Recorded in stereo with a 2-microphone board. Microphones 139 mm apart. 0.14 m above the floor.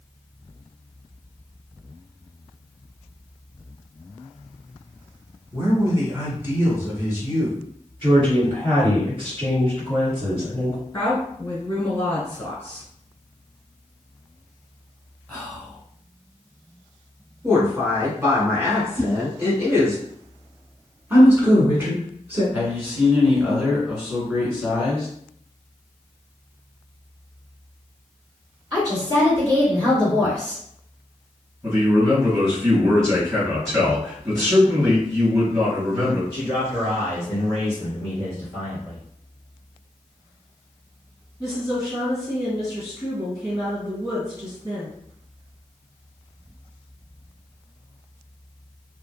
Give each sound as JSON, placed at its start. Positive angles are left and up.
{"t": 5.5, "sound": "a man speaking", "side_deg": -20, "distance_m": 1.2}
{"t": 8.0, "sound": "a woman speaking", "side_deg": -45, "distance_m": 2.0}
{"t": 10.9, "sound": "a woman speaking", "side_deg": 15, "distance_m": 1.2}
{"t": 15.3, "sound": "whispering", "side_deg": 10, "distance_m": 1.1}
{"t": 17.4, "sound": "a woman speaking", "side_deg": -20, "distance_m": 1.1}
{"t": 19.0, "sound": "a whoosh", "side_deg": 20, "distance_m": 0.7}
{"t": 21.1, "sound": "a woman speaking", "side_deg": -15, "distance_m": 1.2}
{"t": 22.5, "sound": "a man speaking", "side_deg": -15, "distance_m": 2.0}
{"t": 28.7, "sound": "a woman speaking", "side_deg": -30, "distance_m": 1.7}
{"t": 31.6, "sound": "a man speaking", "side_deg": -25, "distance_m": 1.9}
{"t": 36.3, "sound": "a man speaking", "side_deg": -35, "distance_m": 1.3}
{"t": 41.4, "sound": "a woman speaking", "side_deg": -25, "distance_m": 1.8}